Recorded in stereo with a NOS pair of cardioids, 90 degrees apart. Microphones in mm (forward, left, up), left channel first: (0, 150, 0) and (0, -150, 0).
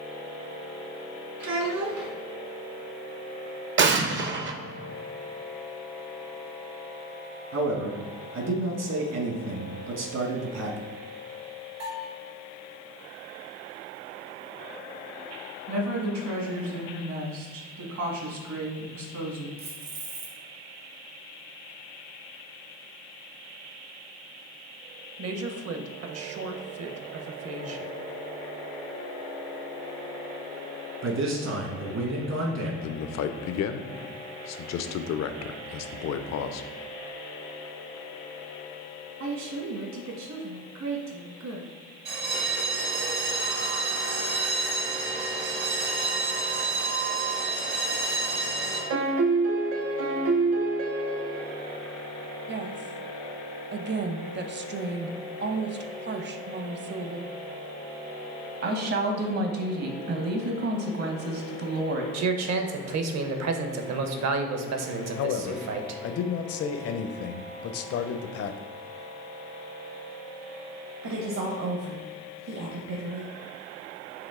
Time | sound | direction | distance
1.4 | a child speaking | 65° right | 1.4 m
3.8 | an explosion | 40° right | 0.5 m
7.5 | a man speaking | 60° right | 1.2 m
11.8 | a bell | 70° right | 1.9 m
15.7 | a woman speaking | 70° right | 1.6 m
19.6 | keys jangling | 65° right | 1.5 m
25.2 | a woman speaking | 50° right | 0.7 m
31.0 | a man speaking | 60° right | 1.2 m
32.8 | a man speaking | 65° left | 0.5 m
39.2 | a woman speaking | 65° right | 1.4 m
42.0 | a bell | 65° right | 1.1 m
48.9 | a piano | 50° right | 0.8 m
52.5 | a woman speaking | 35° right | 0.6 m
58.6 | a woman speaking | 55° right | 0.9 m
62.1 | a man speaking | 60° right | 0.8 m
65.2 | a man speaking | 55° left | 0.6 m
71.0 | a woman speaking | 60° right | 1.0 m